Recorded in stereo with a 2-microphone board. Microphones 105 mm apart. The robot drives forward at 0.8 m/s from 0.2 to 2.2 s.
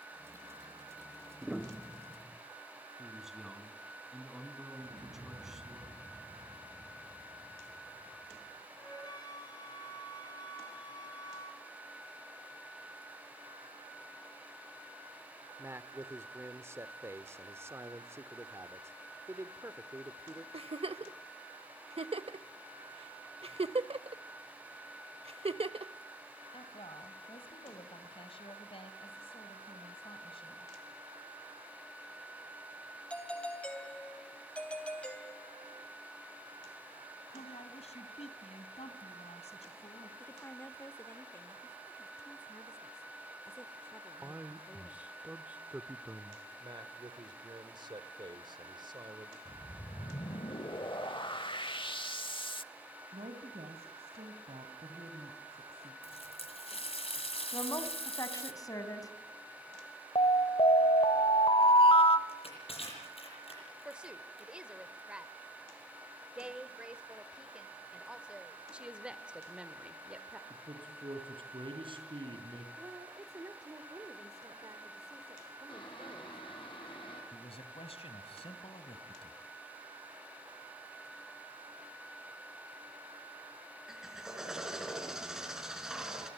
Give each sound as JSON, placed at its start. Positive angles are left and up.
{"t": 1.4, "sound": "a piano", "side_deg": -5, "distance_m": 1.4}
{"t": 3.0, "sound": "a man speaking", "side_deg": -5, "distance_m": 3.0}
{"t": 4.8, "sound": "an explosion", "side_deg": -45, "distance_m": 7.5}
{"t": 8.8, "sound": "a flute", "side_deg": 40, "distance_m": 4.5}
{"t": 15.6, "sound": "a man speaking", "side_deg": -25, "distance_m": 1.0}
{"t": 20.5, "sound": "a giggle", "side_deg": -65, "distance_m": 0.9}
{"t": 26.5, "sound": "a woman speaking", "side_deg": 55, "distance_m": 2.5}
{"t": 33.1, "sound": "a doorbell", "side_deg": 10, "distance_m": 3.0}
{"t": 37.3, "sound": "a woman speaking", "side_deg": 75, "distance_m": 3.0}
{"t": 40.2, "sound": "a woman speaking", "side_deg": 20, "distance_m": 1.0}
{"t": 44.2, "sound": "a man speaking", "side_deg": -15, "distance_m": 0.8}
{"t": 46.6, "sound": "a man speaking", "side_deg": -45, "distance_m": 1.8}
{"t": 49.5, "sound": "a whoosh", "side_deg": 50, "distance_m": 0.8}
{"t": 53.1, "sound": "a woman speaking", "side_deg": -70, "distance_m": 2.5}
{"t": 56.0, "sound": "a running tap", "side_deg": 65, "distance_m": 1.9}
{"t": 57.5, "sound": "a woman speaking", "side_deg": 35, "distance_m": 3.0}
{"t": 60.1, "sound": "an alarm", "side_deg": 60, "distance_m": 1.1}
{"t": 62.3, "sound": "crushing", "side_deg": 60, "distance_m": 10.0}
{"t": 63.9, "sound": "a woman speaking", "side_deg": -10, "distance_m": 1.6}
{"t": 68.7, "sound": "a woman speaking", "side_deg": -10, "distance_m": 1.5}
{"t": 70.5, "sound": "a man speaking", "side_deg": -50, "distance_m": 4.5}
{"t": 72.8, "sound": "a woman speaking", "side_deg": -35, "distance_m": 1.5}
{"t": 75.7, "sound": "boiling", "side_deg": 50, "distance_m": 7.0}
{"t": 77.3, "sound": "a man speaking", "side_deg": 60, "distance_m": 2.5}
{"t": 83.9, "sound": "a drill", "side_deg": -5, "distance_m": 3.5}